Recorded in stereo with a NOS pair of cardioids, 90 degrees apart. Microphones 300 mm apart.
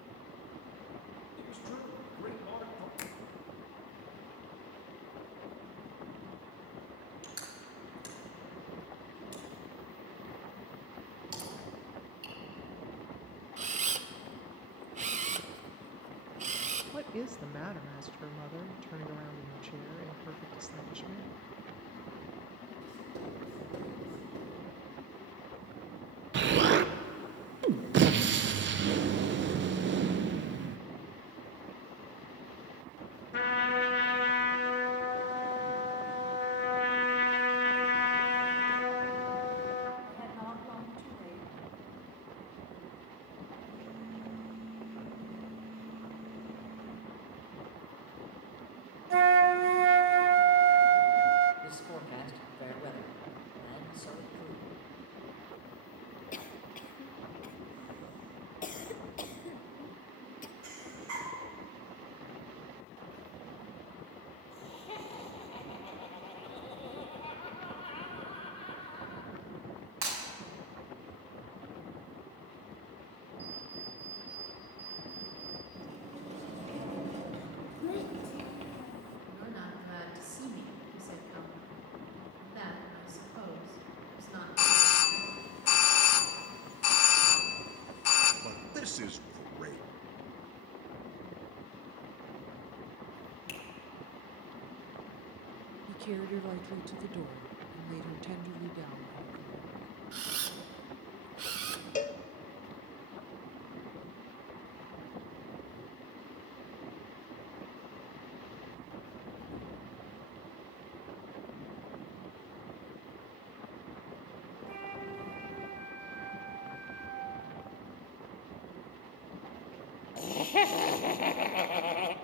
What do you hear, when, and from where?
1.4 s a man speaking: 65° left, 1.3 m
3.0 s a finger snap: 65° left, 0.7 m
7.2 s crushing: 15° right, 3 m
13.6 s a camera shutter: 25° right, 0.6 m
16.9 s a woman speaking: 5° right, 0.6 m
22.8 s writing: 65° right, 5 m
26.3 s an explosion: 40° right, 0.6 m
33.3 s a trumpet: 40° left, 1.7 m
40.0 s a woman speaking: 5° right, 3 m
43.6 s a phone buzzing: 30° left, 1.3 m
49.1 s a flute: 45° right, 0.5 m
51.6 s a man speaking: 15° left, 1.9 m
56.3 s a cough: 25° left, 0.8 m
60.6 s breathing: 65° right, 5 m
64.5 s laughter: 20° left, 2.5 m
70.0 s breaking glass: 45° right, 5 m
73.4 s an alarm clock: 60° right, 5.5 m
75.8 s a sliding door: 25° right, 1.8 m
77.8 s a child speaking: 65° left, 1.0 m
79.3 s a woman speaking: 55° right, 3 m
84.6 s a doorbell: 55° left, 0.5 m
88.4 s a man speaking: 40° right, 0.7 m
93.5 s a finger snap: 45° left, 2 m
95.9 s a woman speaking: 65° right, 0.6 m
100.1 s a camera shutter: 50° right, 0.7 m
102.0 s a cowbell: 25° left, 0.6 m
108.5 s breathing: 50° left, 2 m
114.7 s a flute: 65° right, 1.7 m
120.2 s laughter: 30° left, 0.7 m